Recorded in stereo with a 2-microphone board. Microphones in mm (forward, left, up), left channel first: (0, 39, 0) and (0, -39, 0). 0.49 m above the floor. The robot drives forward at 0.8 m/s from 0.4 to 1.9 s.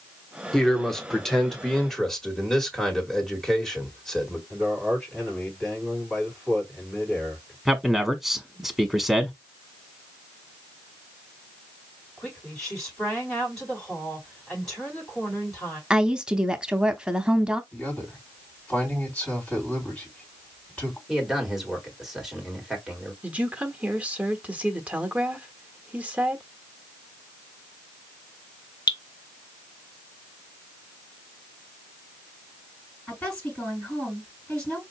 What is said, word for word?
Peter must pretend to be interested in this kind of education, said McDonald. And our arch-enemy dangling by the foot in midair. Captain Everts, the speaker said. Quickly, she sprang out into the hall and turned the corner in time. I used to do extra work for the home doc. The other, finding itself at liberty, took... He had done his work at the session in effecting the... Did you come here, sir, to see the telegraph? He said. I'd best be going home. There's no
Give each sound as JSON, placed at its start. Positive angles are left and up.
{"t": 0.5, "sound": "a man speaking", "side_deg": 5, "distance_m": 1.0}
{"t": 4.5, "sound": "a man speaking", "side_deg": 0, "distance_m": 3.5}
{"t": 7.7, "sound": "a man speaking", "side_deg": -5, "distance_m": 0.7}
{"t": 12.2, "sound": "a woman speaking", "side_deg": 5, "distance_m": 3.5}
{"t": 15.9, "sound": "a woman speaking", "side_deg": -10, "distance_m": 0.7}
{"t": 17.7, "sound": "a man speaking", "side_deg": 15, "distance_m": 3.5}
{"t": 21.1, "sound": "a man speaking", "side_deg": -10, "distance_m": 1.8}
{"t": 23.2, "sound": "a woman speaking", "side_deg": -20, "distance_m": 0.9}
{"t": 28.9, "sound": "dripping", "side_deg": 60, "distance_m": 0.8}
{"t": 33.1, "sound": "a woman speaking", "side_deg": 15, "distance_m": 4.0}